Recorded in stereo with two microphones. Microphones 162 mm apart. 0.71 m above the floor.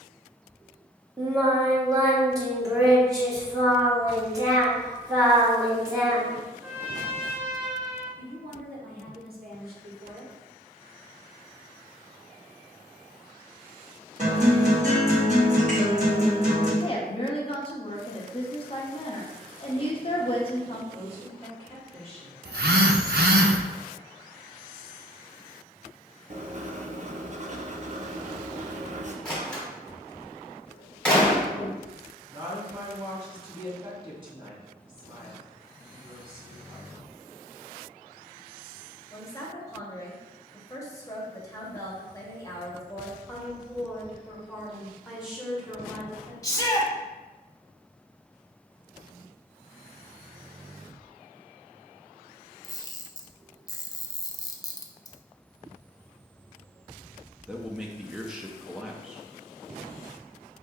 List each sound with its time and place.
1.2 s singing: 20° right (ahead or behind), 1.2 m
6.6 s a trumpet: 15° right (ahead or behind), 1.3 m
8.2 s a woman speaking: 70° right (ahead or behind), 1.6 m
14.2 s a guitar: 45° right (ahead or behind), 1.6 m
16.8 s a woman speaking: 35° left (ahead or behind), 0.9 m
20.9 s a woman speaking: 40° right (ahead or behind), 1.9 m
22.4 s a phone buzzing: 80° right, 0.6 m
26.3 s writing: 50° right (ahead or behind), 0.5 m
29.2 s a door slam: 5° left (ahead or behind), 1.6 m
32.3 s a woman speaking: 35° right (ahead or behind), 1.8 m
39.1 s a woman speaking: 20° left (ahead or behind), 1.3 m
43.3 s a woman speaking: 5° right (ahead or behind), 1.8 m
46.4 s a shout: 20° left (ahead or behind), 1.1 m
52.6 s a camera shutter: 25° left (ahead or behind), 0.5 m
57.5 s a man speaking: 5° right (ahead or behind), 0.5 m